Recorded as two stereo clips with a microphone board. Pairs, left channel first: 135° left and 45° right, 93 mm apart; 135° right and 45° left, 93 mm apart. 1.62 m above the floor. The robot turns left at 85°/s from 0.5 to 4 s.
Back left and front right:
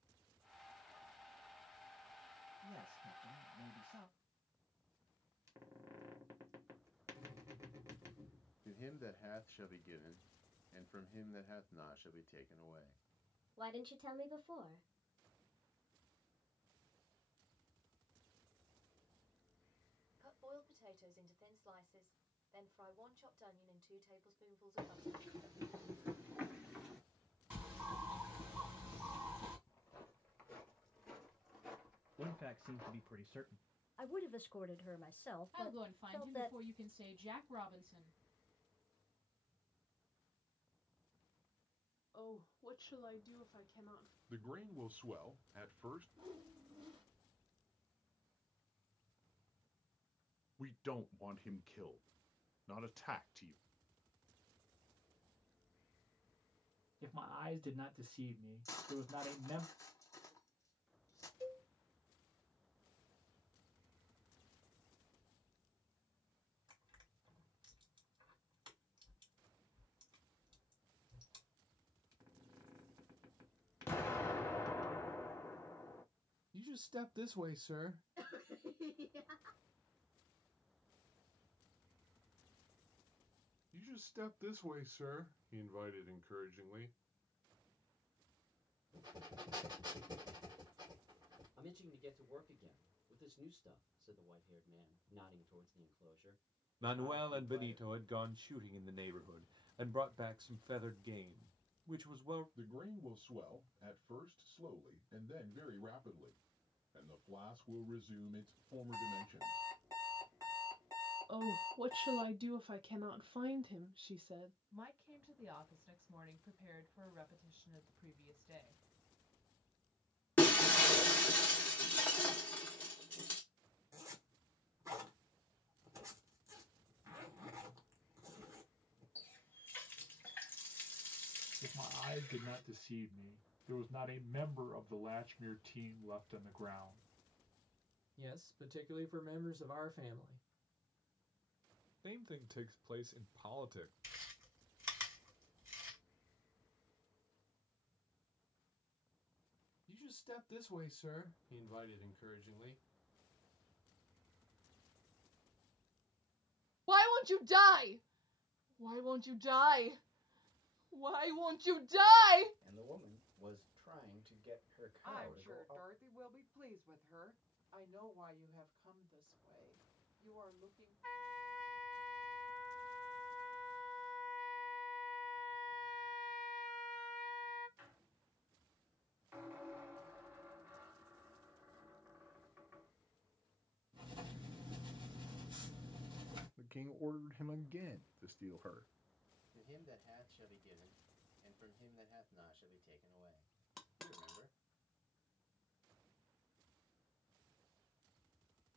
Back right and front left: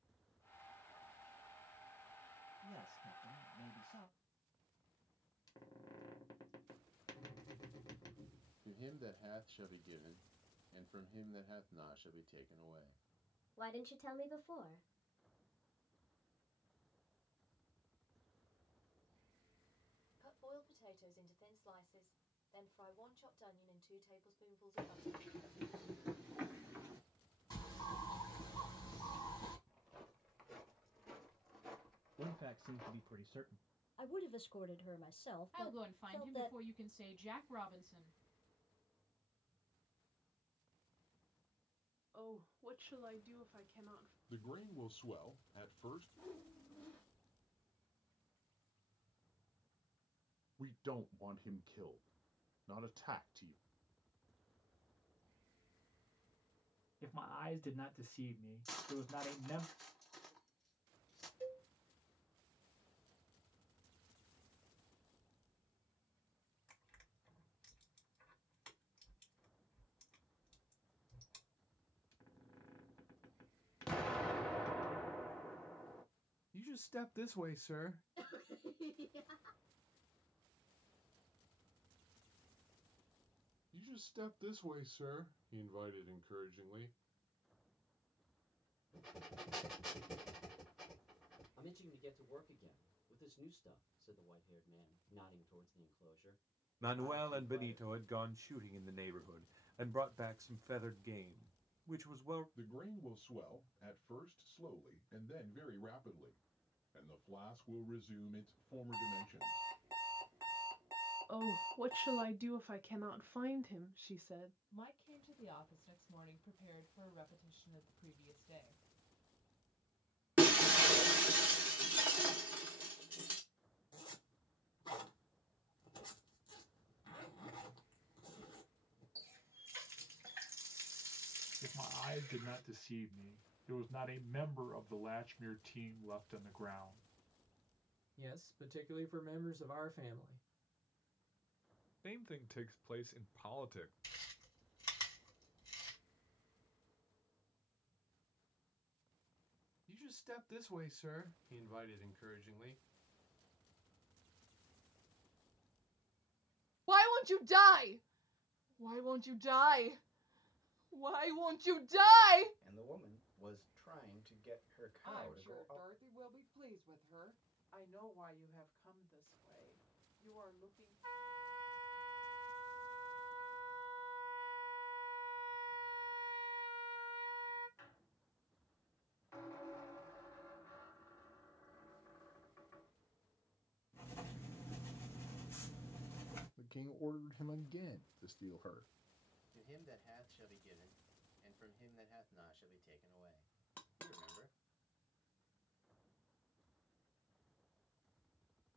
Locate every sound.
2.6 s a man speaking: 5° left, 1.4 m; by 4.1 s 110° right, 1.4 m
5.5 s a squeak: 100° right, 1.0 m
8.7 s a man speaking: 70° left, 0.7 m
13.6 s a woman speaking: 75° right, 1.6 m
20.2 s a woman speaking: 90° right, 1.6 m
24.8 s running footsteps: 55° right, 2.5 m; by 27.0 s 45° left, 1.6 m
27.5 s a bird: 110° right, 1.9 m
29.7 s footsteps: 130° left, 1.8 m; by 33.2 s 55° right, 1.8 m
32.2 s a man speaking: 30° left, 0.5 m
34.0 s a woman speaking: 155° right, 0.7 m
35.5 s a woman speaking: 40° right, 1.6 m
42.1 s a woman speaking: 110° left, 0.8 m
44.3 s a man speaking: 120° right, 0.6 m
46.2 s a whoosh: 65° right, 1.9 m
50.6 s a man speaking: 50° left, 0.6 m
57.0 s a man speaking: 70° right, 1.3 m
58.6 s cutlery clinking: 140° left, 0.8 m
61.4 s a cowbell: 75° right, 1.8 m
66.7 s crushing: 55° right, 2 m
72.1 s a squeak: 85° right, 2 m
73.9 s an explosion: 155° left, 0.9 m
76.5 s a man speaking: 70° right, 0.6 m
78.2 s laughter: 110° right, 1.1 m
83.7 s a man speaking: 20° left, 0.9 m
88.9 s breathing: 40° right, 1.7 m
91.6 s a man speaking: 85° right, 1.6 m
96.8 s a man speaking: 10° right, 0.7 m
102.5 s a man speaking: 60° right, 1.0 m
108.9 s an alarm clock: 5° right, 1.2 m
111.3 s a woman speaking: 25° right, 0.8 m
114.7 s a woman speaking: 115° right, 1.3 m
120.4 s breaking glass: 95° left, 1.2 m
123.9 s a zipper: 100° right, 1.1 m
129.2 s a running tap: 85° left, 0.7 m
131.6 s a man speaking: 45° right, 1.7 m
138.2 s a man speaking: 10° right, 0.9 m
142.0 s a man speaking: 65° right, 0.6 m
144.0 s chewing: 100° right, 2.0 m
149.9 s a man speaking: 125° left, 1.0 m
156.9 s a shout: 5° right, 0.5 m
162.6 s a man speaking: 55° right, 1.8 m
165.0 s a woman speaking: 25° left, 0.8 m
167.7 s a woman speaking: 70° right, 1.6 m
171.0 s a trumpet: 50° left, 1.7 m
177.8 s a squeak: 95° right, 1.2 m
183.9 s writing: 70° right, 1.2 m
186.6 s a man speaking: 110° right, 0.6 m
189.5 s a man speaking: 50° right, 1.6 m
193.8 s a dropped coin: 145° right, 0.9 m